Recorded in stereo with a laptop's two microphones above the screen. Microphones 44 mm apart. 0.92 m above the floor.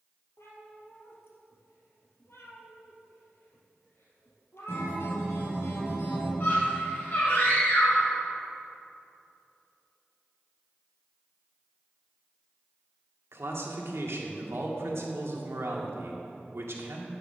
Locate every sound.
0.4 s a cat meowing: 65° left (ahead or behind), 3 m
4.7 s a guitar: 70° left (ahead or behind), 4 m
6.4 s a scream: 50° left (ahead or behind), 3 m
13.3 s a man speaking: 75° right (ahead or behind), 1.9 m